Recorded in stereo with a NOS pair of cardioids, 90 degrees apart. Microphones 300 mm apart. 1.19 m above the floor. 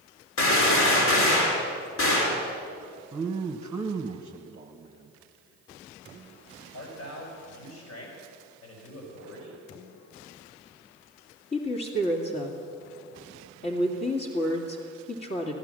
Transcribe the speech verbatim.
True, true, said the Dogman. Art thou new strength and a new authority? Keep your spirits up. And with these words, he trotted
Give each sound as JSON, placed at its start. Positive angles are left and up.
{"t": 0.4, "sound": "a gunshot", "azimuth_deg": 65, "distance_m": 5.0}
{"t": 3.1, "sound": "a man speaking", "azimuth_deg": -20, "distance_m": 1.3}
{"t": 6.7, "sound": "a man speaking", "azimuth_deg": 60, "distance_m": 5.0}
{"t": 11.5, "sound": "a woman speaking", "azimuth_deg": 35, "distance_m": 2.5}